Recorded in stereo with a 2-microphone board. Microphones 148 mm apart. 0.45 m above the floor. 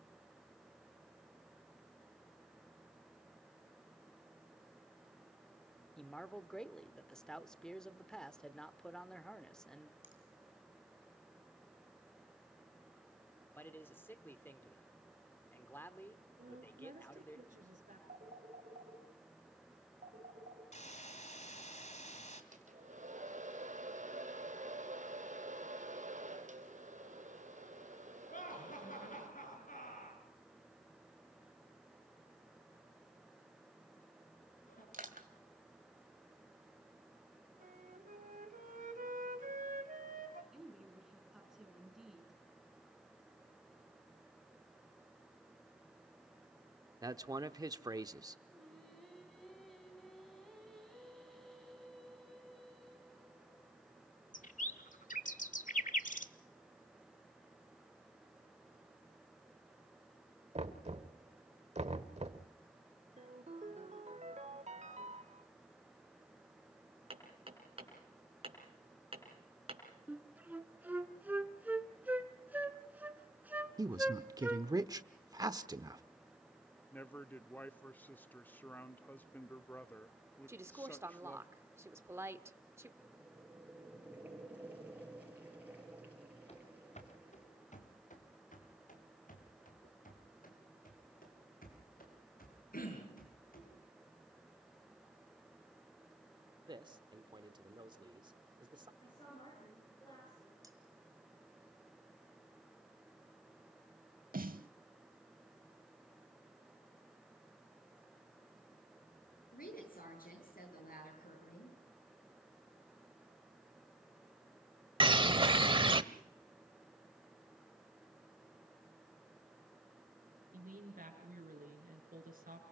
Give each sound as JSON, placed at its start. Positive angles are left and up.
{"t": 6.0, "sound": "a man speaking", "side_deg": 5, "distance_m": 0.9}
{"t": 10.0, "sound": "a finger snap", "side_deg": 60, "distance_m": 5.0}
{"t": 13.6, "sound": "a man speaking", "side_deg": 15, "distance_m": 1.3}
{"t": 16.4, "sound": "a woman speaking", "side_deg": -65, "distance_m": 6.0}
{"t": 18.1, "sound": "a phone ringing", "side_deg": -75, "distance_m": 3.0}
{"t": 20.7, "sound": "a hiss", "side_deg": 50, "distance_m": 2.5}
{"t": 22.5, "sound": "a hair dryer", "side_deg": -55, "distance_m": 2.5}
{"t": 28.3, "sound": "laughter", "side_deg": 65, "distance_m": 6.5}
{"t": 34.9, "sound": "crushing", "side_deg": -65, "distance_m": 2.5}
{"t": 37.6, "sound": "a flute", "side_deg": -70, "distance_m": 2.5}
{"t": 40.5, "sound": "a woman speaking", "side_deg": -5, "distance_m": 6.0}
{"t": 47.0, "sound": "a man speaking", "side_deg": -25, "distance_m": 0.7}
{"t": 48.5, "sound": "singing", "side_deg": 0, "distance_m": 4.0}
{"t": 54.3, "sound": "a bird", "side_deg": 60, "distance_m": 1.3}
{"t": 60.5, "sound": "knocking", "side_deg": -50, "distance_m": 1.3}
{"t": 63.2, "sound": "a ringtone", "side_deg": -50, "distance_m": 1.0}
{"t": 67.1, "sound": "hammering", "side_deg": -40, "distance_m": 4.5}
{"t": 70.1, "sound": "a flute", "side_deg": -10, "distance_m": 1.1}
{"t": 73.8, "sound": "a woman speaking", "side_deg": -25, "distance_m": 0.9}
{"t": 76.9, "sound": "a man speaking", "side_deg": 10, "distance_m": 0.8}
{"t": 80.5, "sound": "a woman speaking", "side_deg": -15, "distance_m": 1.1}
{"t": 83.0, "sound": "boiling", "side_deg": -10, "distance_m": 6.5}
{"t": 86.5, "sound": "running footsteps", "side_deg": 45, "distance_m": 3.0}
{"t": 92.7, "sound": "throat clearing", "side_deg": 75, "distance_m": 6.5}
{"t": 96.7, "sound": "a man speaking", "side_deg": -30, "distance_m": 1.4}
{"t": 99.0, "sound": "a woman speaking", "side_deg": 30, "distance_m": 8.5}
{"t": 100.6, "sound": "cutlery clinking", "side_deg": -20, "distance_m": 2.0}
{"t": 104.3, "sound": "a snare drum", "side_deg": -70, "distance_m": 0.7}
{"t": 109.5, "sound": "a woman speaking", "side_deg": 75, "distance_m": 9.0}
{"t": 115.0, "sound": "a bird", "side_deg": -35, "distance_m": 0.8}
{"t": 120.5, "sound": "a woman speaking", "side_deg": -70, "distance_m": 5.0}